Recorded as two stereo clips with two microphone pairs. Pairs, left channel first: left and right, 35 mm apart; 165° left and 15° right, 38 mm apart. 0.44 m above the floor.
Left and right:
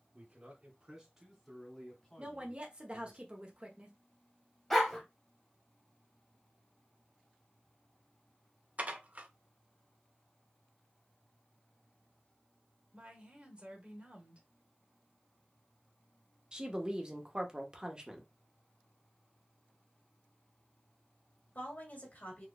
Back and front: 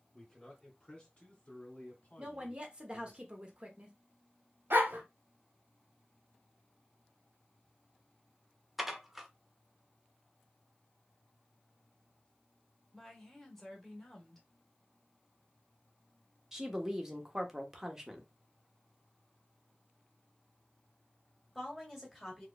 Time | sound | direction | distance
0.1 | a man speaking | 125° right | 1.8 m
2.2 | a woman speaking | 60° right | 1.0 m
4.7 | a dog barking | 5° left | 1.1 m
8.8 | dishes clattering | 105° right | 0.6 m
12.9 | a woman speaking | 115° right | 1.5 m
16.5 | a woman speaking | 85° right | 0.8 m
21.6 | a woman speaking | 75° left | 1.9 m